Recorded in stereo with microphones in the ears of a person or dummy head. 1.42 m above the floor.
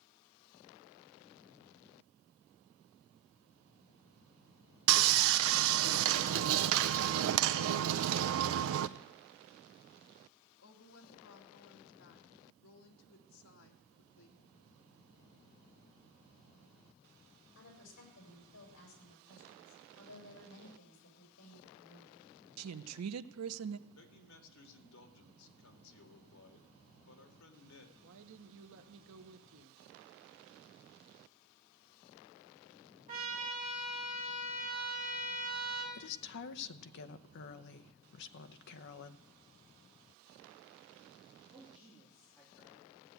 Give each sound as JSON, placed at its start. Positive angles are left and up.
{"t": 4.9, "sound": "sawing", "side_deg": -80, "distance_m": 0.6}
{"t": 10.6, "sound": "a woman speaking", "side_deg": 70, "distance_m": 2.0}
{"t": 17.6, "sound": "a woman speaking", "side_deg": 65, "distance_m": 7.0}
{"t": 22.6, "sound": "a woman speaking", "side_deg": -85, "distance_m": 0.8}
{"t": 23.9, "sound": "a man speaking", "side_deg": 75, "distance_m": 2.5}
{"t": 28.0, "sound": "a woman speaking", "side_deg": -65, "distance_m": 1.1}
{"t": 33.1, "sound": "a trumpet", "side_deg": -50, "distance_m": 3.5}
{"t": 36.0, "sound": "a woman speaking", "side_deg": 55, "distance_m": 0.8}
{"t": 41.5, "sound": "a man speaking", "side_deg": -10, "distance_m": 3.0}